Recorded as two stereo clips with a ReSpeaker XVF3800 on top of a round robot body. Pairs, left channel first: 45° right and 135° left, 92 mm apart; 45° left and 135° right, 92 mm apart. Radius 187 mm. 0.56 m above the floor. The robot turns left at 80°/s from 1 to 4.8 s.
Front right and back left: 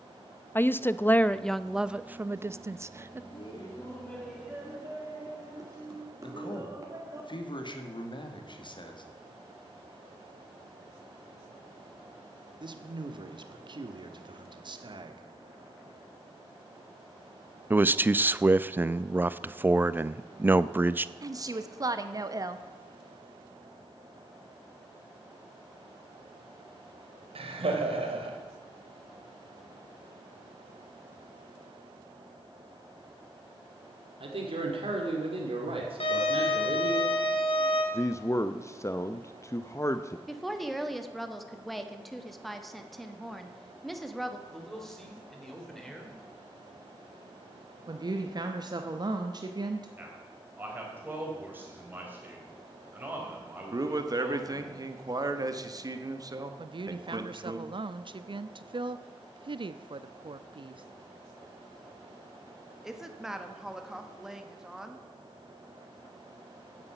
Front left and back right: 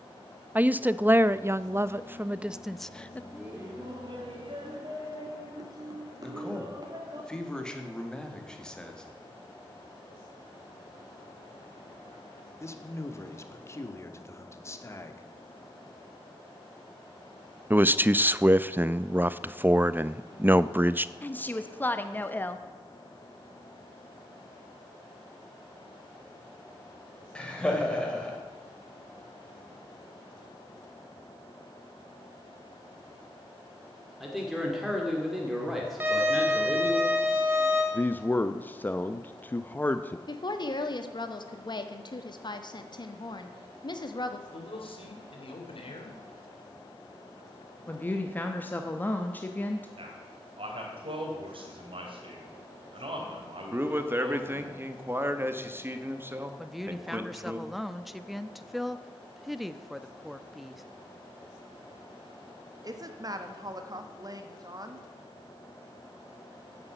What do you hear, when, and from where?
0.6 s a woman speaking: 85° right, 0.6 m; by 3.2 s 100° left, 0.6 m
3.3 s laughter: 55° right, 2.5 m; by 7.2 s 175° right, 2.5 m
6.2 s a man speaking: 35° right, 2.0 m
12.6 s a man speaking: 105° left, 1.4 m
17.7 s a man speaking: straight behind, 0.6 m
21.2 s a woman speaking: 105° left, 1.0 m
27.4 s laughter: 125° left, 3 m
34.2 s a man speaking: 135° left, 2 m
36.0 s a violin: 65° right, 2.5 m
37.9 s a man speaking: 10° right, 0.7 m
40.3 s a woman speaking: 45° left, 1.6 m
44.5 s a man speaking: 40° left, 2.5 m
47.9 s a woman speaking: 110° left, 1.1 m
50.0 s a man speaking: 155° right, 3.5 m
53.7 s a man speaking: 170° left, 1.3 m
56.6 s a woman speaking: 135° left, 0.8 m
62.8 s a woman speaking: 140° right, 1.5 m